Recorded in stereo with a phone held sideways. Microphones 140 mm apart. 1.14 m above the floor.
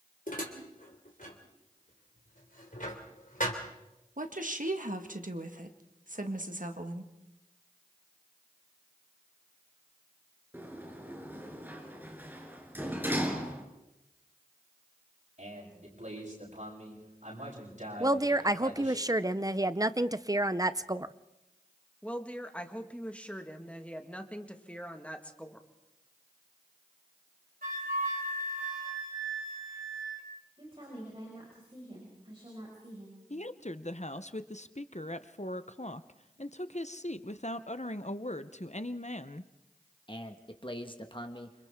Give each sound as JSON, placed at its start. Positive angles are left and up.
{"t": 0.3, "sound": "dishes clattering", "side_deg": 70, "distance_m": 3.0}
{"t": 4.2, "sound": "a woman speaking", "side_deg": -65, "distance_m": 1.6}
{"t": 10.5, "sound": "a sliding door", "side_deg": -15, "distance_m": 2.5}
{"t": 15.4, "sound": "a man speaking", "side_deg": -60, "distance_m": 8.0}
{"t": 18.0, "sound": "a woman speaking", "side_deg": -25, "distance_m": 0.6}
{"t": 22.0, "sound": "a woman speaking", "side_deg": 10, "distance_m": 1.6}
{"t": 27.6, "sound": "a flute", "side_deg": -85, "distance_m": 5.5}
{"t": 30.6, "sound": "a woman speaking", "side_deg": -40, "distance_m": 5.5}
{"t": 33.3, "sound": "a woman speaking", "side_deg": 55, "distance_m": 0.8}
{"t": 40.1, "sound": "a man speaking", "side_deg": 35, "distance_m": 1.5}